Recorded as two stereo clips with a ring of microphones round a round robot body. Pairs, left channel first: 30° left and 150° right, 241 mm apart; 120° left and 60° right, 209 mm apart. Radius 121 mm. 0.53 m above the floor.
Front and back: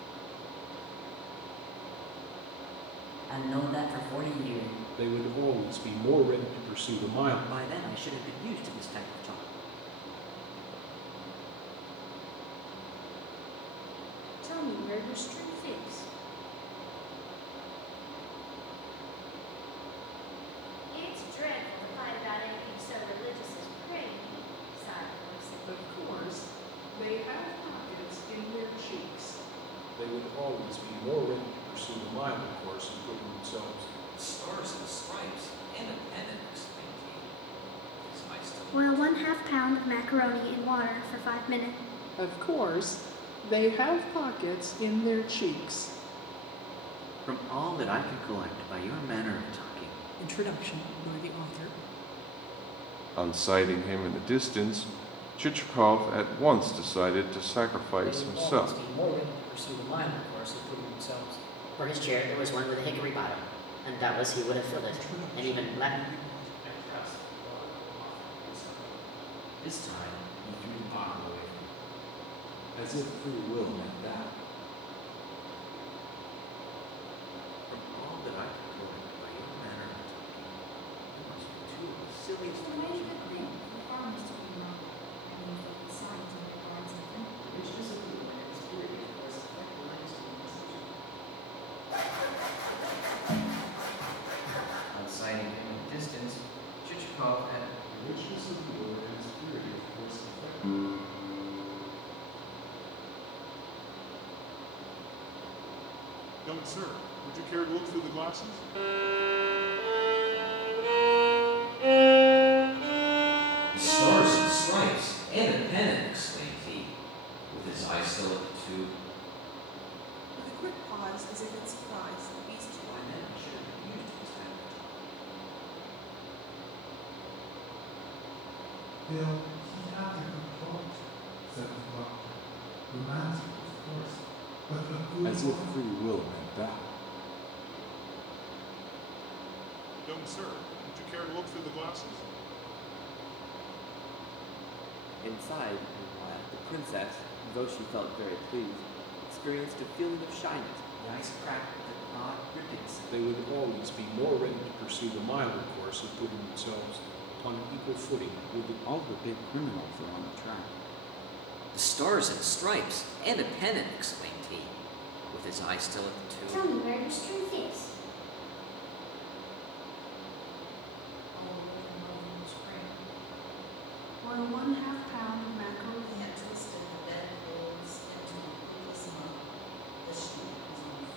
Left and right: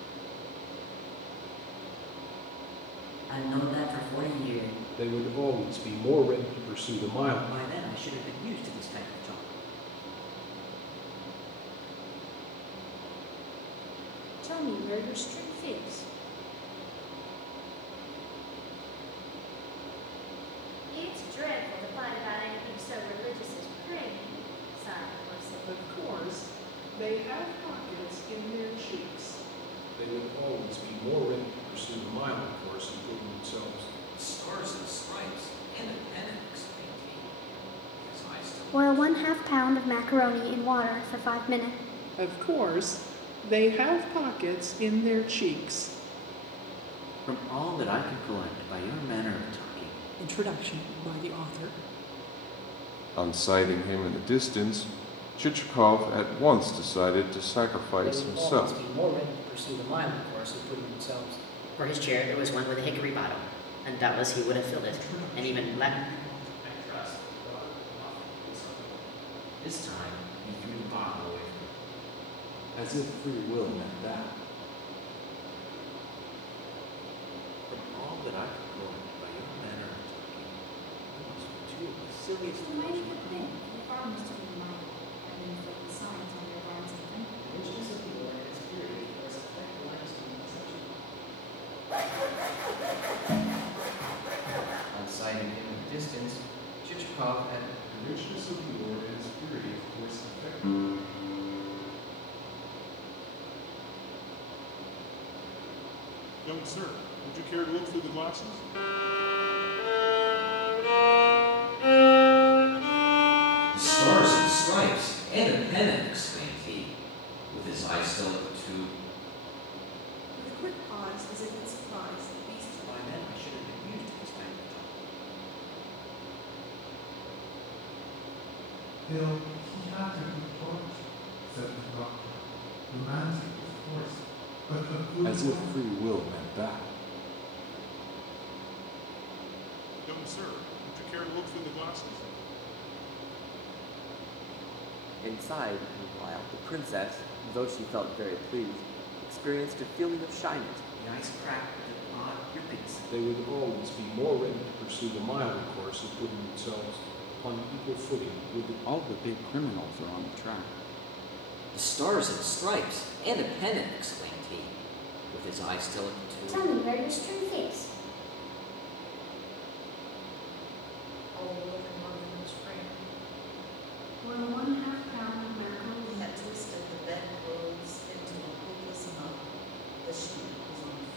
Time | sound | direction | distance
3.3 | a man speaking | 120° left | 6 m
5.0 | a man speaking | 150° right | 1.0 m
7.5 | a man speaking | 100° right | 1.4 m
14.4 | a woman speaking | 70° left | 1.7 m
20.9 | a woman speaking | 5° left | 4 m
25.7 | a woman speaking | 10° right | 3 m
30.0 | a man speaking | 75° right | 1.9 m
34.1 | a man speaking | 120° left | 5.5 m
38.7 | a woman speaking | 55° left | 0.9 m
42.2 | a woman speaking | 30° right | 0.8 m
47.3 | a man speaking | 130° left | 1.1 m
50.2 | a man speaking | 5° right | 1.0 m
53.2 | a man speaking | 130° left | 0.6 m
58.0 | a man speaking | 20° right | 3 m
61.8 | a man speaking | 100° left | 1.6 m
64.9 | a man speaking | 145° left | 3.5 m
66.6 | a man speaking | 85° left | 6 m
69.6 | a man speaking | 20° right | 4 m
72.8 | a man speaking | 80° left | 1.3 m
77.7 | a man speaking | 10° right | 1.7 m
82.4 | a woman speaking | 20° right | 4.5 m
87.4 | a man speaking | 70° left | 3 m
91.9 | scissors | 20° left | 4.5 m
94.9 | a man speaking | straight ahead | 5.5 m
97.8 | a man speaking | 100° left | 4 m
100.6 | a piano | 110° left | 1.9 m
106.5 | a man speaking | 145° left | 1.1 m
108.8 | a violin | 145° left | 0.9 m
113.7 | a man speaking | 85° left | 4.5 m
120.4 | a woman speaking | 115° right | 1.2 m
122.9 | a man speaking | 80° left | 2.5 m
129.1 | a man speaking | 90° left | 6 m
135.2 | a man speaking | 20° right | 0.8 m
140.1 | a man speaking | 120° left | 1.2 m
145.2 | a man speaking | straight ahead | 0.7 m
151.0 | a man speaking | 95° left | 3 m
153.1 | a man speaking | 125° right | 1.5 m
158.8 | a man speaking | 80° left | 0.7 m
161.7 | a man speaking | 120° right | 1.0 m
166.5 | a woman speaking | 45° left | 4 m
171.3 | a woman speaking | 25° left | 5.5 m
174.2 | a woman speaking | 125° right | 3 m
176.0 | a woman speaking | 10° left | 5 m